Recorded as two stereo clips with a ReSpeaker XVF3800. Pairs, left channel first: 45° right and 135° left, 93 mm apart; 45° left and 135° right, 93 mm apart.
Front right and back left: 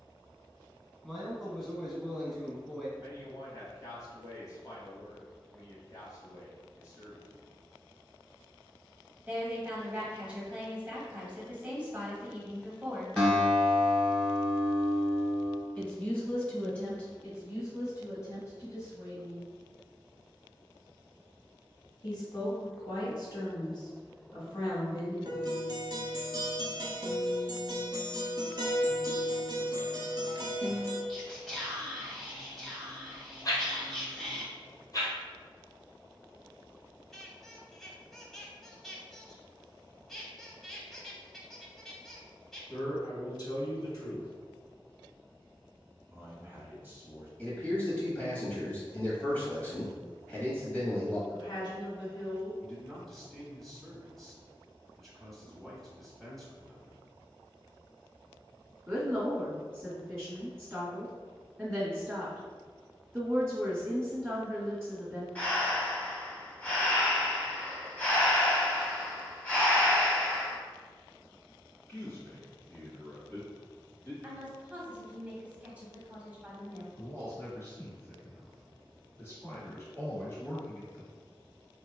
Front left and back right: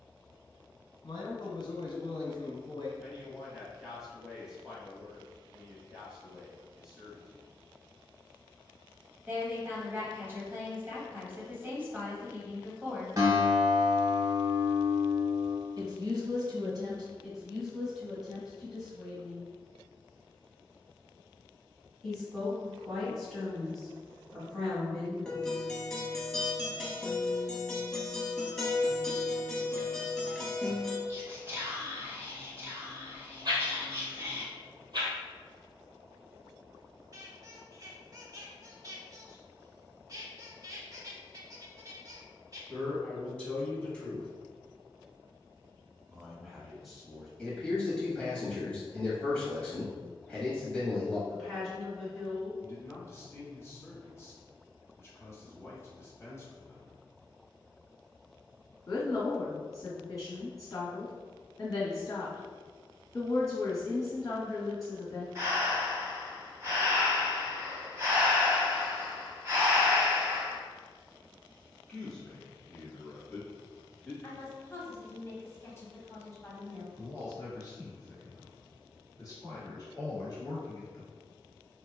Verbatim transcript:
My uncle was always willing to employ anyone that passed away as final word when you passed away and served you. There they found the Ratcatcher playing his bagpipes at the same spot as the evening before. It's useless to attempt, it's useless to attempt to dissuade me. He spoke with quiet sternness, a frown bent. Sir, I will tell you the truth. I'm having sore. It appears the two passengers, in their first lesson, had incidentally lost the pageant of the hill. He did not disdain his servants, which caused his wife to dispense with them. Good Lord, said the fisherman, startled, and then he stopped. The words were as innocent on her lips as a bent. Excuse me, he interrupted. Did I must positively make a sketch of the cottage by the mill. The walls never seem thick enough. The spiders always working at them.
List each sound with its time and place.
1.0 s a man speaking: 45° left, 1.7 m
3.0 s a man speaking: 55° right, 1.5 m
9.3 s a woman speaking: 170° right, 1.1 m
13.2 s a guitar: 115° right, 1.2 m
15.8 s a woman speaking: 110° right, 1.5 m
17.2 s a woman speaking: 50° right, 1.7 m
22.0 s a woman speaking: 40° right, 2.0 m
25.2 s a guitar: 125° left, 0.7 m
31.1 s whispering: 120° right, 1.3 m
33.5 s a whoosh: 95° right, 1.2 m
37.1 s a squeak: 130° right, 0.7 m
42.7 s a man speaking: 30° right, 1.4 m
46.1 s a man speaking: 135° left, 1.2 m
47.4 s a man speaking: 10° right, 1.3 m
51.3 s a woman speaking: 50° right, 2.0 m
52.6 s a man speaking: 40° left, 1.2 m
58.9 s a woman speaking: 70° left, 1.4 m
65.3 s breathing: 105° right, 1.2 m
71.9 s a man speaking: 15° right, 1.1 m
74.2 s a woman speaking: 75° left, 1.1 m
77.0 s a man speaking: 10° left, 1.4 m